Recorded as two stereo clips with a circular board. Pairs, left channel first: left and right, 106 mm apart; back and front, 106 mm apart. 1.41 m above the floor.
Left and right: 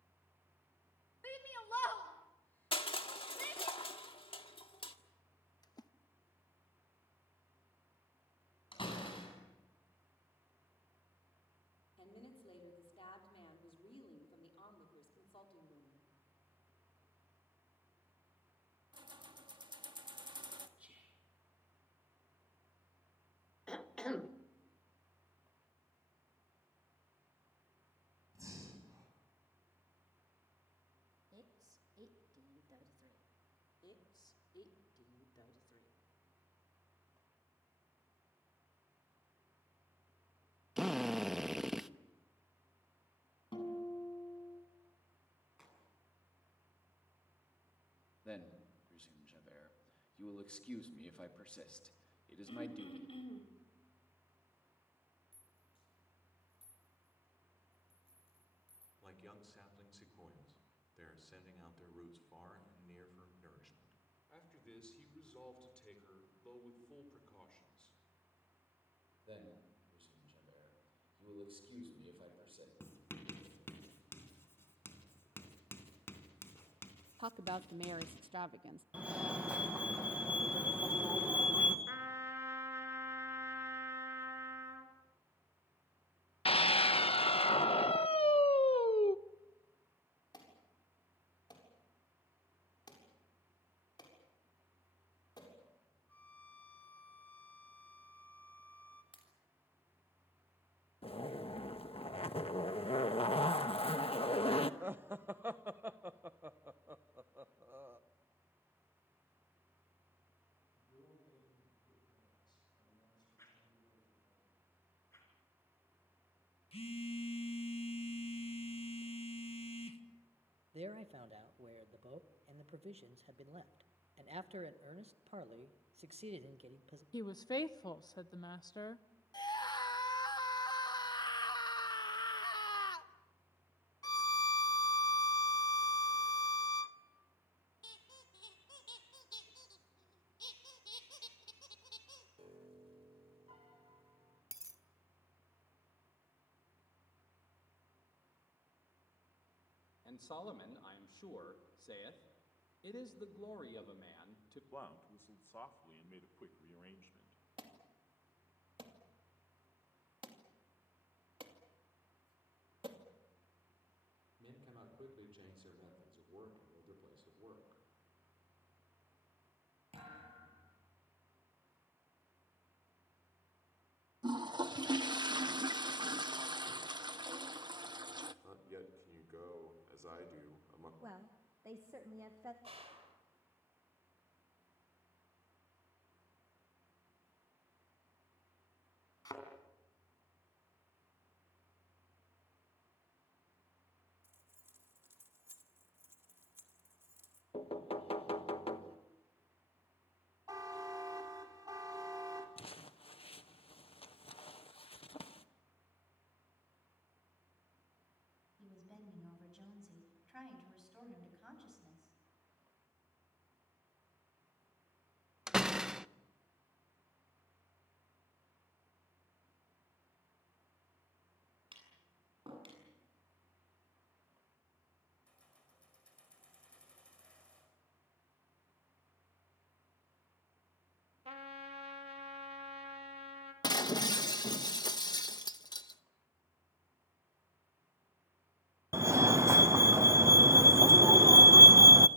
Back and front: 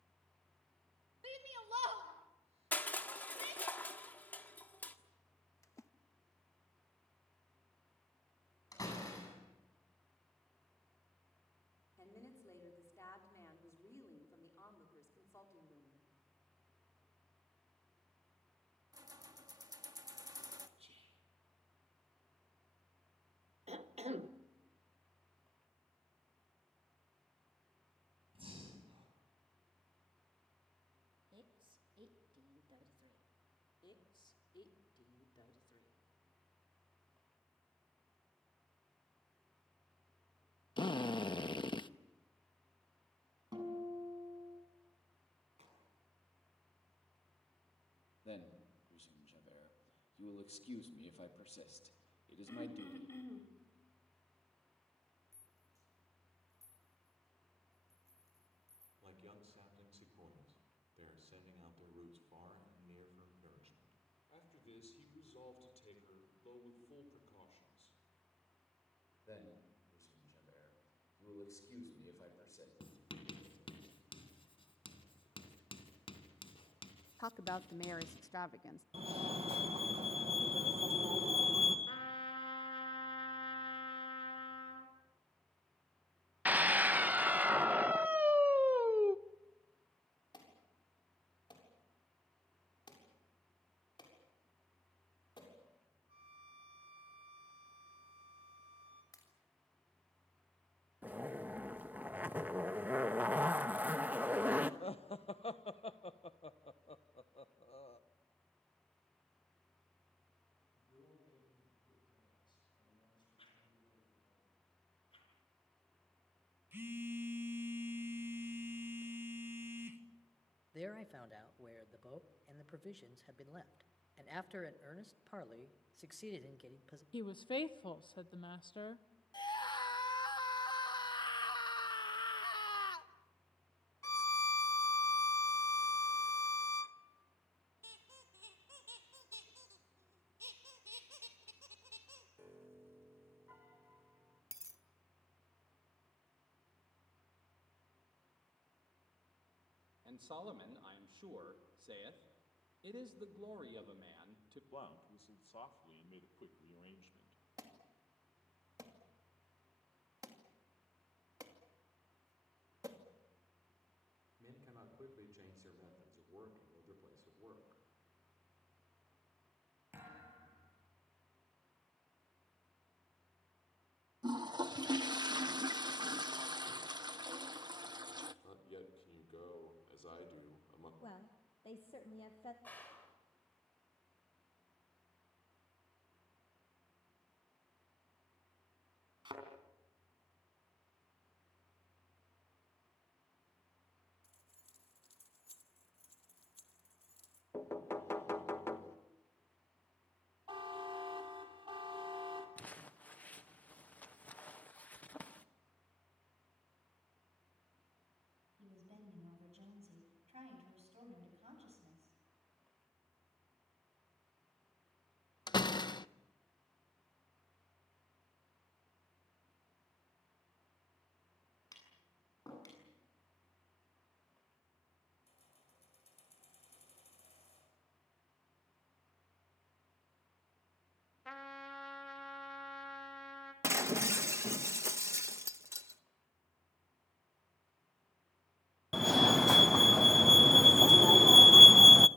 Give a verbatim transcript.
Leave me alone! Leave me. Ten minutes later, the stabbed man was reeling from the onlookers' consulting room. It's eighteen thirty-three. It's eighteen thirty-three. Then, resumed Javert, you will excuse me if I persist. It is my duty. Like young sapling sequoias, they are sending out their roots far and near for nourishment. After this, he resolved to take her, though with full precautions. Then, resumed Javert, you will excuse me if I persist. Talk about the mayor's extravagance. There I found out where the boat and the provisions had been left, and after an earnest parley, succeeded in getting possession. He was faithful, said the master. And Solomon, I am sure, saith, it is the glory of a man to... Blount whistled softly and made a quick rearrangement. Men cannot quickly change their methods of work or their place of work. Not yet can you go, as I do, among... Well, they certainly have fed... He was bending over Jonesy, trying to restore him to consciousness.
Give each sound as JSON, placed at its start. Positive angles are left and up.
{"t": 1.2, "sound": "a shout", "azimuth_deg": 20, "distance_m": 1.8}
{"t": 2.7, "sound": "crushing", "azimuth_deg": 110, "distance_m": 1.5}
{"t": 5.6, "sound": "a splash", "azimuth_deg": 125, "distance_m": 0.8}
{"t": 8.7, "sound": "a door slam", "azimuth_deg": 125, "distance_m": 8.5}
{"t": 12.0, "sound": "a woman speaking", "azimuth_deg": 115, "distance_m": 4.5}
{"t": 18.9, "sound": "keys jangling", "azimuth_deg": -50, "distance_m": 1.6}
{"t": 20.8, "sound": "whispering", "azimuth_deg": -15, "distance_m": 4.5}
{"t": 23.7, "sound": "a cough", "azimuth_deg": 5, "distance_m": 1.0}
{"t": 28.4, "sound": "breathing", "azimuth_deg": -30, "distance_m": 7.0}
{"t": 31.3, "sound": "a woman speaking", "azimuth_deg": -40, "distance_m": 3.0}
{"t": 33.8, "sound": "a woman speaking", "azimuth_deg": 135, "distance_m": 3.0}
{"t": 40.8, "sound": "a drill", "azimuth_deg": -175, "distance_m": 0.8}
{"t": 43.5, "sound": "a guitar", "azimuth_deg": 50, "distance_m": 6.0}
{"t": 45.6, "sound": "a crack", "azimuth_deg": -5, "distance_m": 8.5}
{"t": 48.2, "sound": "a man speaking", "azimuth_deg": 170, "distance_m": 3.0}
{"t": 52.5, "sound": "throat clearing", "azimuth_deg": 115, "distance_m": 4.0}
{"t": 55.3, "sound": "a rattle", "azimuth_deg": 60, "distance_m": 9.0}
{"t": 59.0, "sound": "a man speaking", "azimuth_deg": 0, "distance_m": 4.5}
{"t": 64.3, "sound": "a man speaking", "azimuth_deg": 170, "distance_m": 5.5}
{"t": 69.3, "sound": "a man speaking", "azimuth_deg": -120, "distance_m": 6.5}
{"t": 72.8, "sound": "writing", "azimuth_deg": 155, "distance_m": 3.0}
{"t": 77.2, "sound": "a woman speaking", "azimuth_deg": -120, "distance_m": 0.6}
{"t": 78.9, "sound": "a fire alarm", "azimuth_deg": -15, "distance_m": 2.5}
{"t": 81.9, "sound": "a trumpet", "azimuth_deg": -155, "distance_m": 3.0}
{"t": 86.5, "sound": "a scream", "azimuth_deg": 75, "distance_m": 0.8}
{"t": 90.3, "sound": "an alarm", "azimuth_deg": 135, "distance_m": 7.0}
{"t": 96.1, "sound": "a violin", "azimuth_deg": 15, "distance_m": 3.5}
{"t": 99.1, "sound": "a pop", "azimuth_deg": 125, "distance_m": 6.5}
{"t": 101.0, "sound": "a zipper", "azimuth_deg": 75, "distance_m": 1.1}
{"t": 104.8, "sound": "laughter", "azimuth_deg": -160, "distance_m": 1.2}
{"t": 110.8, "sound": "a man speaking", "azimuth_deg": 135, "distance_m": 8.5}
{"t": 113.4, "sound": "a whoosh", "azimuth_deg": 150, "distance_m": 5.0}
{"t": 116.7, "sound": "a phone buzzing", "azimuth_deg": 70, "distance_m": 1.6}
{"t": 120.7, "sound": "a man speaking", "azimuth_deg": -90, "distance_m": 1.3}
{"t": 127.1, "sound": "a woman speaking", "azimuth_deg": 140, "distance_m": 0.8}
{"t": 129.3, "sound": "a scream", "azimuth_deg": 135, "distance_m": 1.1}
{"t": 134.0, "sound": "a violin", "azimuth_deg": 130, "distance_m": 0.6}
{"t": 137.8, "sound": "a squeak", "azimuth_deg": 60, "distance_m": 2.0}
{"t": 142.4, "sound": "a piano", "azimuth_deg": -70, "distance_m": 4.5}
{"t": 144.5, "sound": "a dropped coin", "azimuth_deg": -45, "distance_m": 1.2}
{"t": 150.1, "sound": "a man speaking", "azimuth_deg": 40, "distance_m": 2.5}
{"t": 154.7, "sound": "a man speaking", "azimuth_deg": 160, "distance_m": 1.9}
{"t": 157.6, "sound": "an alarm", "azimuth_deg": -55, "distance_m": 2.5}
{"t": 164.4, "sound": "a man speaking", "azimuth_deg": -60, "distance_m": 4.0}
{"t": 169.9, "sound": "a thud", "azimuth_deg": -70, "distance_m": 10.0}
{"t": 174.2, "sound": "a toilet flushing", "azimuth_deg": -45, "distance_m": 0.8}
{"t": 178.4, "sound": "a man speaking", "azimuth_deg": -155, "distance_m": 4.0}
{"t": 181.0, "sound": "a woman speaking", "azimuth_deg": -150, "distance_m": 1.5}
{"t": 182.6, "sound": "a gunshot", "azimuth_deg": -105, "distance_m": 3.5}
{"t": 189.2, "sound": "a thud", "azimuth_deg": 40, "distance_m": 3.5}
{"t": 194.2, "sound": "keys jangling", "azimuth_deg": -155, "distance_m": 1.9}
{"t": 197.5, "sound": "knocking", "azimuth_deg": 115, "distance_m": 1.3}
{"t": 200.5, "sound": "a buzzer", "azimuth_deg": -35, "distance_m": 4.0}
{"t": 202.6, "sound": "crumpling", "azimuth_deg": 105, "distance_m": 1.0}
{"t": 208.6, "sound": "a woman speaking", "azimuth_deg": -5, "distance_m": 9.5}
{"t": 215.5, "sound": "a door slam", "azimuth_deg": -170, "distance_m": 0.6}
{"t": 221.7, "sound": "tapping", "azimuth_deg": -125, "distance_m": 8.5}
{"t": 225.3, "sound": "keys jangling", "azimuth_deg": 170, "distance_m": 5.5}
{"t": 231.2, "sound": "a trumpet", "azimuth_deg": -95, "distance_m": 3.0}
{"t": 233.6, "sound": "breaking glass", "azimuth_deg": 55, "distance_m": 0.8}
{"t": 238.9, "sound": "a fire alarm", "azimuth_deg": -90, "distance_m": 0.7}